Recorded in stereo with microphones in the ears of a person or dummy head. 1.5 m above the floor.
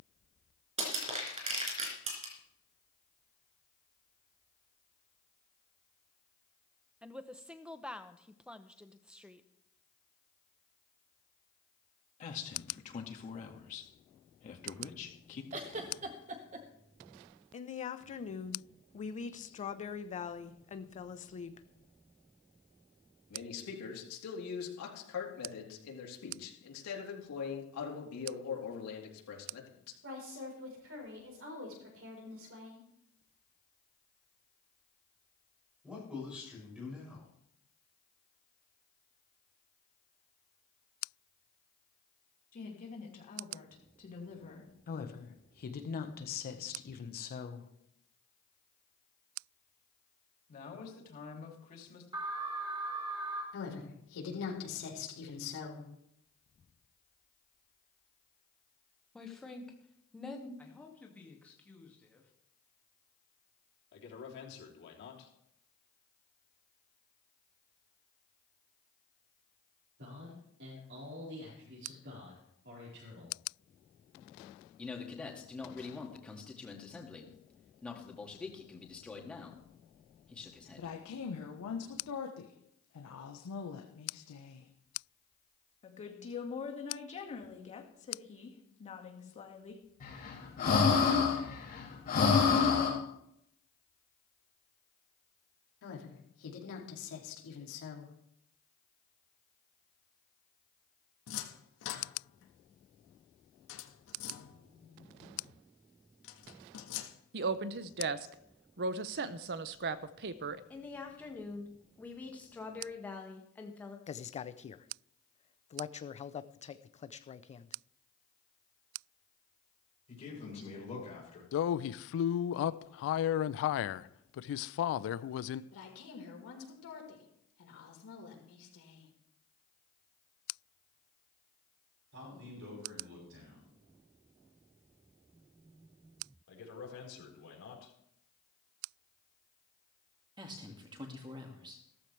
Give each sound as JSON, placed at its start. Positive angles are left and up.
{"t": 0.8, "sound": "crushing", "side_deg": -40, "distance_m": 3.0}
{"t": 7.0, "sound": "a woman speaking", "side_deg": -10, "distance_m": 0.8}
{"t": 12.2, "sound": "a man speaking", "side_deg": 35, "distance_m": 2.0}
{"t": 15.5, "sound": "a giggle", "side_deg": -45, "distance_m": 1.5}
{"t": 17.5, "sound": "a woman speaking", "side_deg": 35, "distance_m": 0.9}
{"t": 23.3, "sound": "a man speaking", "side_deg": 85, "distance_m": 3.5}
{"t": 30.0, "sound": "a woman speaking", "side_deg": -80, "distance_m": 4.5}
{"t": 35.8, "sound": "a man speaking", "side_deg": -10, "distance_m": 7.0}
{"t": 42.5, "sound": "a woman speaking", "side_deg": 40, "distance_m": 3.0}
{"t": 44.9, "sound": "a woman speaking", "side_deg": 45, "distance_m": 1.4}
{"t": 50.5, "sound": "a man speaking", "side_deg": 40, "distance_m": 3.0}
{"t": 52.1, "sound": "an alarm", "side_deg": -35, "distance_m": 4.0}
{"t": 53.5, "sound": "a woman speaking", "side_deg": 85, "distance_m": 4.5}
{"t": 59.1, "sound": "a woman speaking", "side_deg": 0, "distance_m": 1.8}
{"t": 60.6, "sound": "a man speaking", "side_deg": 5, "distance_m": 2.5}
{"t": 63.9, "sound": "a man speaking", "side_deg": 55, "distance_m": 3.5}
{"t": 70.0, "sound": "a man speaking", "side_deg": -70, "distance_m": 4.5}
{"t": 74.8, "sound": "a man speaking", "side_deg": 0, "distance_m": 2.0}
{"t": 80.8, "sound": "a woman speaking", "side_deg": 85, "distance_m": 1.3}
{"t": 85.8, "sound": "a woman speaking", "side_deg": 35, "distance_m": 2.0}
{"t": 90.0, "sound": "breathing", "side_deg": 40, "distance_m": 6.0}
{"t": 95.8, "sound": "a woman speaking", "side_deg": 70, "distance_m": 2.5}
{"t": 101.3, "sound": "a cupboard door", "side_deg": 75, "distance_m": 1.6}
{"t": 107.3, "sound": "a woman speaking", "side_deg": -60, "distance_m": 0.7}
{"t": 110.7, "sound": "a woman speaking", "side_deg": 5, "distance_m": 2.0}
{"t": 114.1, "sound": "a man speaking", "side_deg": 30, "distance_m": 0.6}
{"t": 120.1, "sound": "a man speaking", "side_deg": 30, "distance_m": 7.5}
{"t": 121.5, "sound": "a man speaking", "side_deg": 65, "distance_m": 0.6}
{"t": 125.7, "sound": "a woman speaking", "side_deg": 80, "distance_m": 4.5}
{"t": 132.1, "sound": "a man speaking", "side_deg": -75, "distance_m": 8.0}
{"t": 136.5, "sound": "a man speaking", "side_deg": 75, "distance_m": 4.5}
{"t": 140.4, "sound": "a man speaking", "side_deg": -30, "distance_m": 2.0}